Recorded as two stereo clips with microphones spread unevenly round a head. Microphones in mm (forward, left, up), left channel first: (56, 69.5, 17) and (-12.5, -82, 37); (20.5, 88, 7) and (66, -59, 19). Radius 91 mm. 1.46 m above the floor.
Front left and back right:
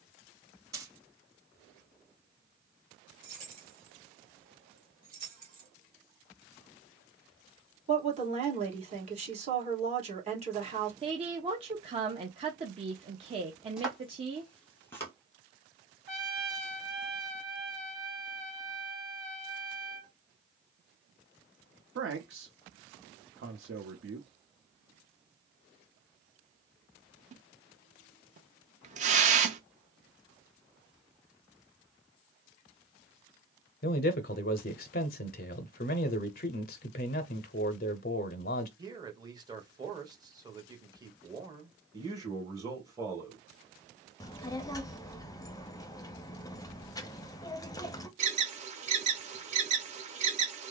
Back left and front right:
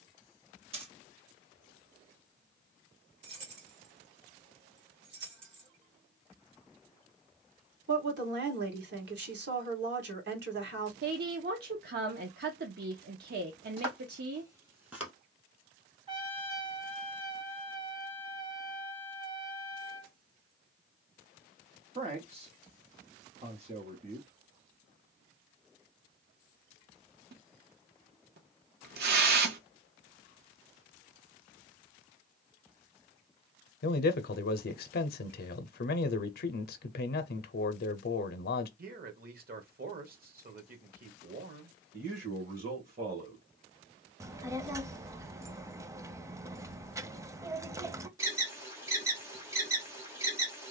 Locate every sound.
0.7 s a dropped coin: 60° right, 1.1 m
3.2 s keys jangling: 80° right, 1.7 m
7.9 s a woman speaking: 60° right, 1.8 m
11.0 s a woman speaking: 60° right, 0.7 m
13.8 s footsteps: 35° right, 2 m; by 15.1 s 5° right, 1.6 m
16.1 s a trumpet: 130° right, 1.2 m
21.9 s a man speaking: 130° right, 0.8 m
27.3 s a splash: 75° right, 0.9 m
33.8 s a man speaking: 95° left, 0.6 m
38.8 s a man speaking: 45° right, 1.3 m
41.9 s a man speaking: 45° right, 1.5 m
44.2 s a child speaking: 5° right, 0.7 m
48.2 s an alarm: 140° right, 1.2 m